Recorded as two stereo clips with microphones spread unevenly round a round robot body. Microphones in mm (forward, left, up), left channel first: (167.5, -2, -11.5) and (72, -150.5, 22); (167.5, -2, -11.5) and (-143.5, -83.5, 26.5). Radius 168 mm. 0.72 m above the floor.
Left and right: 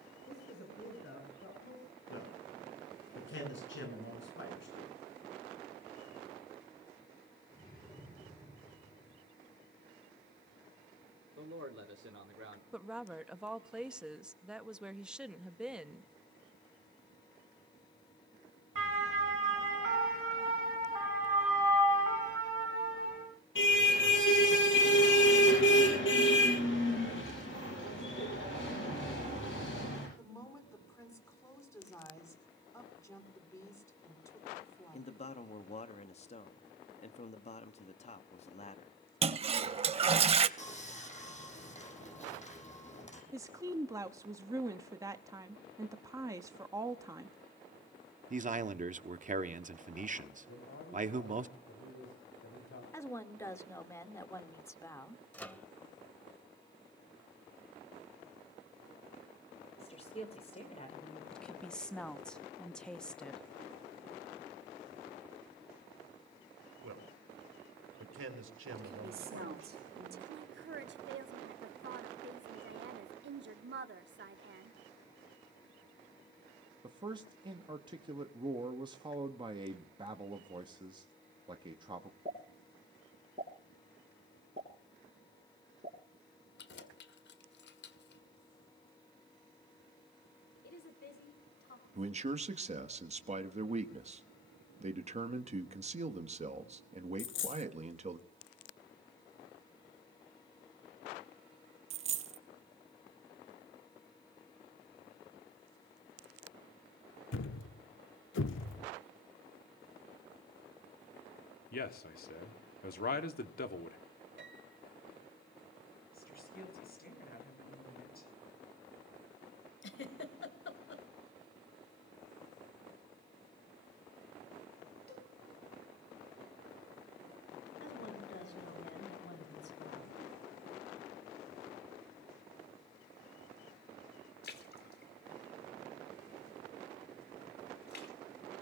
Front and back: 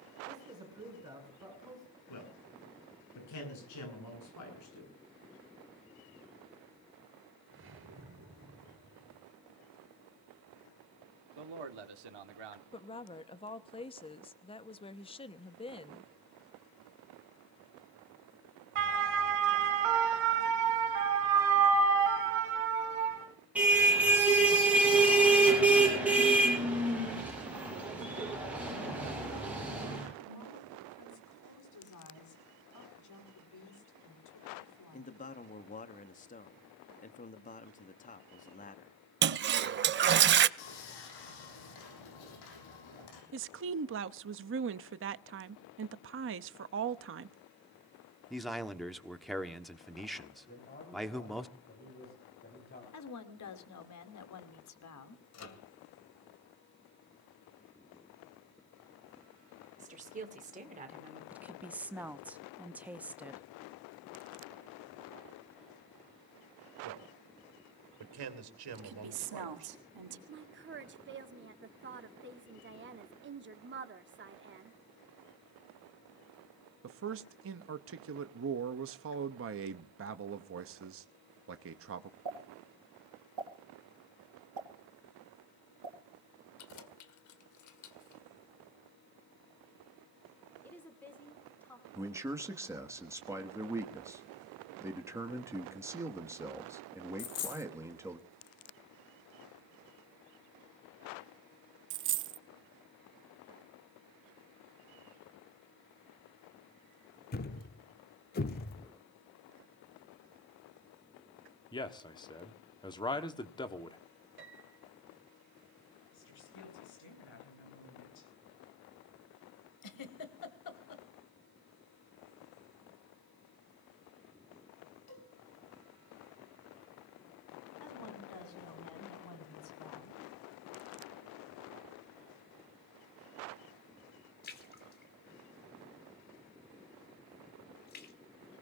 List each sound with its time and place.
0.3 s a man speaking: 115° left, 7 m
2.1 s a man speaking: 55° left, 9.5 m
7.5 s a whoosh: 140° left, 5.5 m
11.4 s a man speaking: 170° right, 1.6 m
12.7 s a woman speaking: 20° right, 0.9 m
18.8 s a siren: 160° right, 3 m; by 23.2 s 130° left, 6 m
23.6 s a car horn: 110° left, 7 m
30.2 s a woman speaking: 15° right, 9 m
34.9 s a man speaking: 65° left, 0.8 m
39.2 s a toilet flushing: 135° right, 0.6 m
40.6 s sawing: 5° left, 8 m
43.3 s a woman speaking: 155° left, 0.6 m
48.3 s a man speaking: 75° right, 1.2 m
50.5 s a man speaking: 75° left, 4 m
52.9 s a woman speaking: 15° right, 2.5 m
55.3 s a microwave: 25° right, 2.5 m
59.8 s a woman speaking: 125° left, 2 m
61.3 s a woman speaking: 95° left, 0.5 m
66.8 s a man speaking: 155° right, 3.5 m
68.7 s a woman speaking: 175° right, 2 m
70.3 s a woman speaking: 110° right, 1.8 m
76.8 s a man speaking: 170° left, 0.7 m
82.2 s a pop: 165° left, 3 m
86.6 s keys jangling: 55° left, 1.7 m
90.6 s a woman speaking: 95° left, 1.8 m
92.0 s a man speaking: 80° right, 1.4 m
97.2 s a dropped coin: 65° left, 2.5 m
101.9 s a dropped coin: 140° right, 0.9 m
107.3 s a thud: 80° left, 0.5 m
111.7 s a man speaking: 90° left, 1.1 m
114.4 s a piano: 110° right, 3.5 m
116.1 s a woman speaking: 25° left, 10 m
119.8 s a giggle: 50° left, 1.7 m
125.1 s a cowbell: 30° left, 5.5 m
127.8 s a woman speaking: 45° left, 5.5 m
134.4 s a splash: 75° left, 2.5 m